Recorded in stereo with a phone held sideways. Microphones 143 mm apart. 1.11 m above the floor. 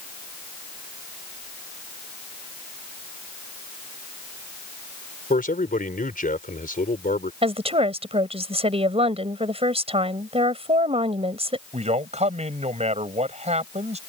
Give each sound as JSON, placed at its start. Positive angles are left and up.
{"t": 5.3, "sound": "a man speaking", "side_deg": 75}
{"t": 7.4, "sound": "a woman speaking", "side_deg": -45}
{"t": 11.7, "sound": "a man speaking", "side_deg": -50}